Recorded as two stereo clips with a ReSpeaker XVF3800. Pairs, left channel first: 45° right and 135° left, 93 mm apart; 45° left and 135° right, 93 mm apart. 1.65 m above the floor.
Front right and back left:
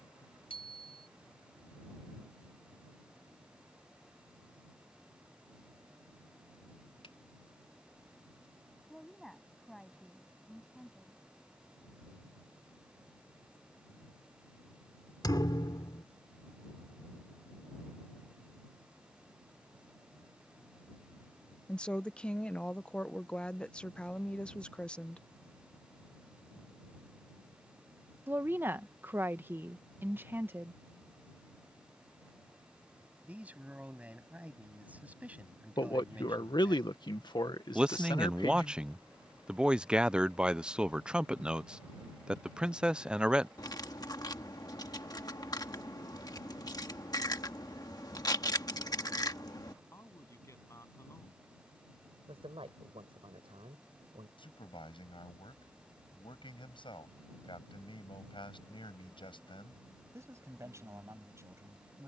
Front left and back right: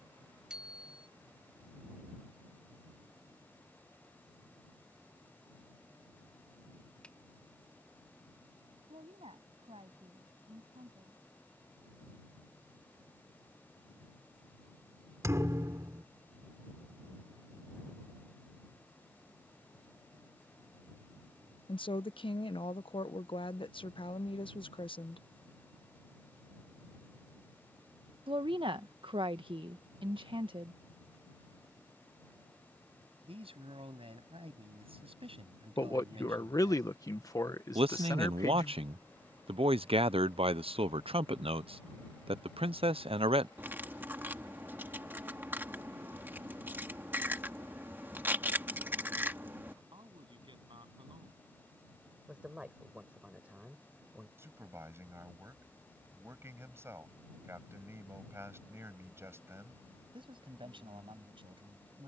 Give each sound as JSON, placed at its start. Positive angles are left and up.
{"t": 0.5, "sound": "a bicycle bell", "azimuth_deg": -55}
{"t": 7.0, "sound": "a finger snap", "azimuth_deg": -35}
{"t": 8.9, "sound": "a woman speaking", "azimuth_deg": -130}
{"t": 15.2, "sound": "a thud", "azimuth_deg": -80}
{"t": 21.7, "sound": "a woman speaking", "azimuth_deg": 35}
{"t": 28.3, "sound": "a woman speaking", "azimuth_deg": -155}
{"t": 33.2, "sound": "a man speaking", "azimuth_deg": -150}
{"t": 35.8, "sound": "a man speaking", "azimuth_deg": -5}
{"t": 37.8, "sound": "a man speaking", "azimuth_deg": -145}
{"t": 43.6, "sound": "cutlery clinking", "azimuth_deg": -70}
{"t": 49.9, "sound": "a man speaking", "azimuth_deg": -100}
{"t": 52.3, "sound": "a man speaking", "azimuth_deg": 145}
{"t": 54.4, "sound": "a man speaking", "azimuth_deg": -70}
{"t": 60.1, "sound": "a man speaking", "azimuth_deg": -165}